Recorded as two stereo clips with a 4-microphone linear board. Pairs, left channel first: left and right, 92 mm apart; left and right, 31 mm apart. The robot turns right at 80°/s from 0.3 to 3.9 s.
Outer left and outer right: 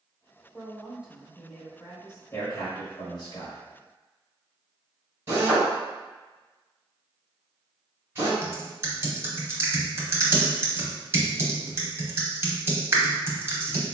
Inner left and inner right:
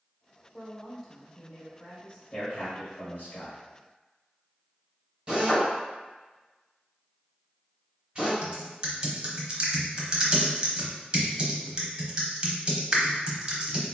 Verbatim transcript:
Air captured from the sky.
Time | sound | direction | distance
0.5 | a woman speaking | 60° right | 1.2 m
2.3 | a man speaking | 30° left | 1.4 m
5.3 | a drill | 25° right (ahead or behind) | 1.9 m
8.4 | typing on a keyboard | 30° right (ahead or behind) | 0.9 m